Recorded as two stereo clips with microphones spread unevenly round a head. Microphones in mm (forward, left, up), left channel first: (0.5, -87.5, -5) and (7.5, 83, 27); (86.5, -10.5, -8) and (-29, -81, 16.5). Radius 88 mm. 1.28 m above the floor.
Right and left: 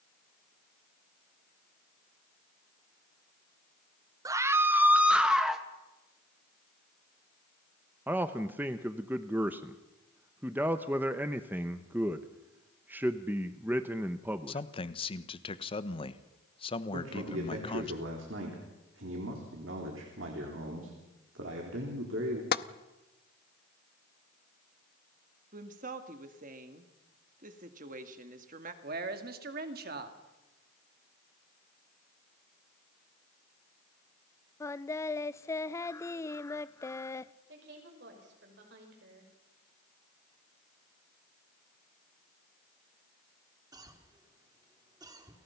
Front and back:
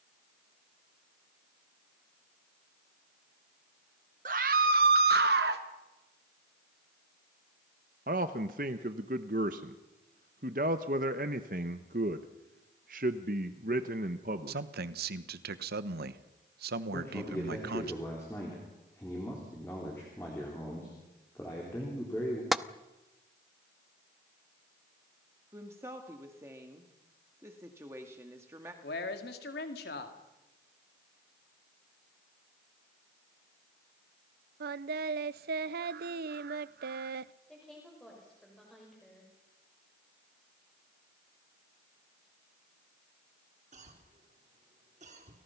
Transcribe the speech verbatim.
I often think of the good Gerson, who doubts whether anything good should be written in public. Something seemed to tick suddenly, somewhere deep in my conscience. Last night, and you must acknowledge, my dear Holmes, that I have done you very well. To himself he was saying, this situation is dramatic. Where is Mister Renshaw? There came a voice from behind her.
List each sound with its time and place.
4.2 s a scream: 165° left, 1.2 m; by 5.6 s straight behind, 2 m
8.1 s a man speaking: 165° left, 0.9 m
14.5 s a man speaking: 150° right, 1.1 m
16.9 s a man speaking: 110° left, 4 m
22.5 s tapping: 70° right, 0.8 m
25.5 s a woman speaking: 135° left, 2 m
28.8 s a man speaking: 50° left, 2.5 m
34.6 s singing: 160° right, 0.5 m
37.5 s a woman speaking: 120° left, 6 m
43.7 s a cough: 155° left, 2.5 m